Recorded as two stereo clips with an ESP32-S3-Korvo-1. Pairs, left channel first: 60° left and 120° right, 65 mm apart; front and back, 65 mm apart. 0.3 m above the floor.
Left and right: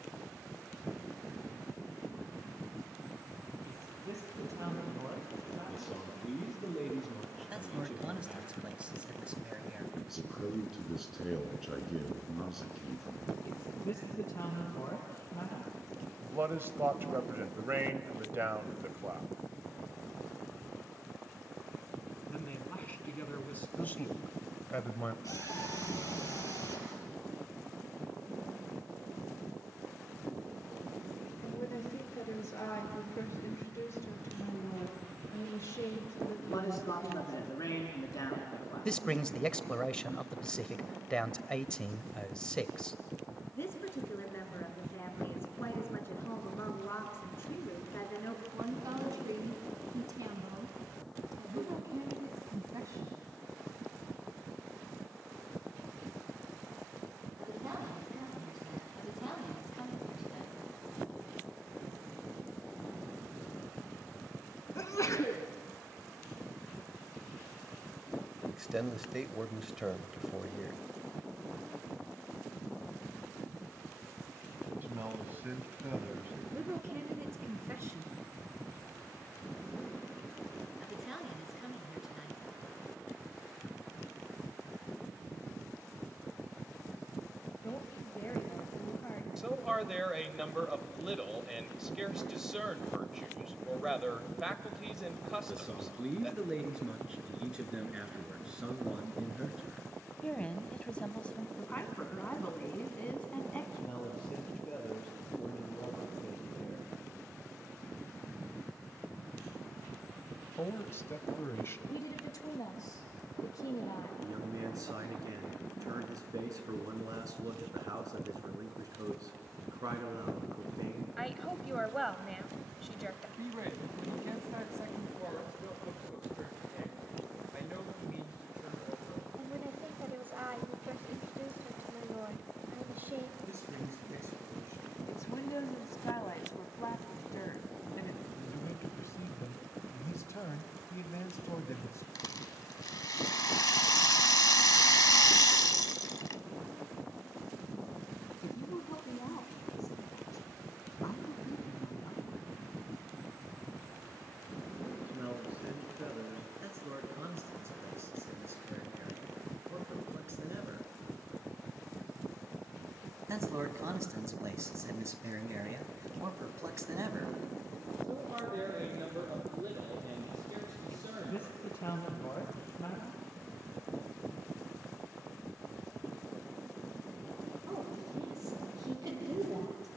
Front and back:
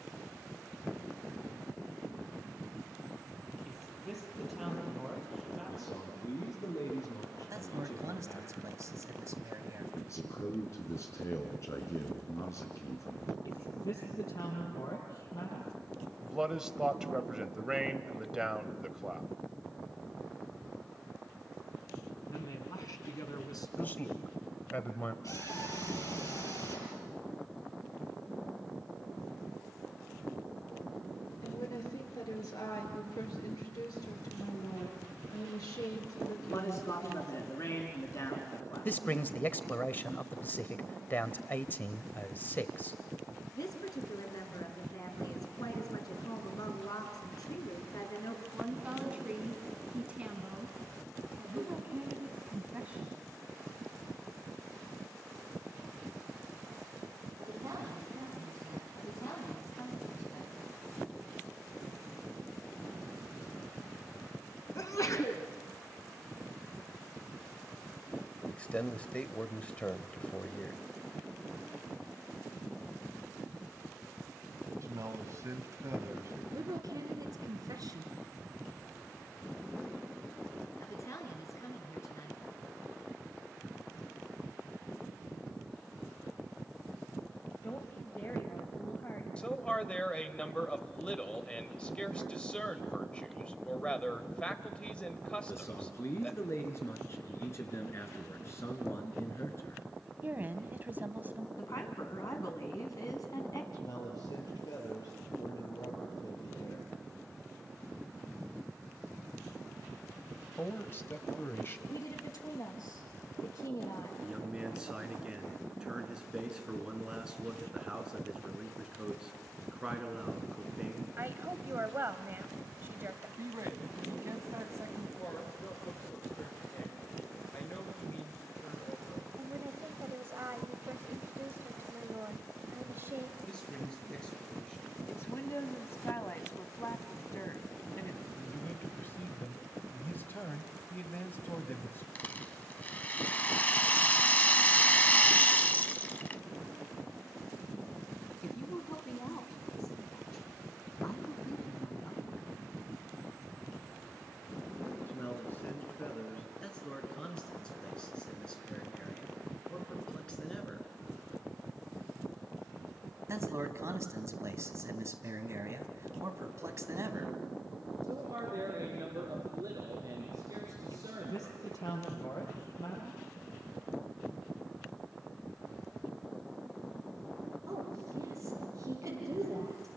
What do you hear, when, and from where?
3.6 s a man speaking: 90° right, 6.5 m
5.7 s a man speaking: 30° right, 7 m
7.5 s a man speaking: 170° left, 1.9 m
9.9 s a man speaking: 35° right, 4.5 m
13.4 s a man speaking: 10° left, 9.5 m
16.2 s a man speaking: 105° right, 1.3 m
22.3 s a man speaking: 5° right, 3 m
23.8 s a man speaking: 25° left, 1.1 m
25.2 s a scream: 30° left, 9.5 m
31.4 s a woman speaking: 10° left, 5.5 m
36.4 s a man speaking: 35° left, 4 m
38.9 s a man speaking: 5° right, 0.9 m
43.5 s a woman speaking: 10° left, 4 m
48.5 s a woman speaking: 110° right, 2.5 m
51.5 s a woman speaking: 120° right, 2.5 m
57.4 s a woman speaking: 140° right, 10 m
59.0 s a woman speaking: 40° right, 9 m
64.8 s a sneeze: 25° left, 2.5 m
68.5 s a man speaking: 45° right, 1.1 m
74.8 s a man speaking: 170° right, 2.5 m
76.5 s a woman speaking: 170° right, 3.5 m
80.8 s a woman speaking: 40° right, 4.5 m
87.6 s a woman speaking: 20° left, 1.9 m
89.4 s a man speaking: 50° right, 1.6 m
95.5 s a man speaking: 45° right, 4 m
100.2 s a woman speaking: 125° left, 1.5 m
101.6 s a woman speaking: 10° right, 2.5 m
103.7 s a man speaking: 15° right, 8 m
110.6 s a man speaking: 30° left, 1.2 m
111.9 s a woman speaking: 25° left, 5 m
114.2 s a man speaking: 100° right, 4 m
121.2 s a woman speaking: 150° left, 1.8 m
123.4 s a man speaking: 150° right, 2.5 m
125.2 s a woman speaking: 50° right, 5 m
129.4 s a woman speaking: 160° right, 1.3 m
133.5 s a man speaking: 75° right, 6 m
135.1 s a woman speaking: 40° left, 1.8 m
138.3 s a man speaking: 45° left, 1.9 m
142.2 s a rattle: 60° left, 0.6 m
148.4 s a woman speaking: 50° left, 2 m
155.1 s a man speaking: 60° right, 4.5 m
156.6 s a man speaking: 75° right, 5 m
163.3 s a man speaking: 150° right, 2.5 m
168.0 s a man speaking: 150° right, 4 m
170.9 s a man speaking: 5° left, 9.5 m
177.7 s a woman speaking: 145° right, 9.5 m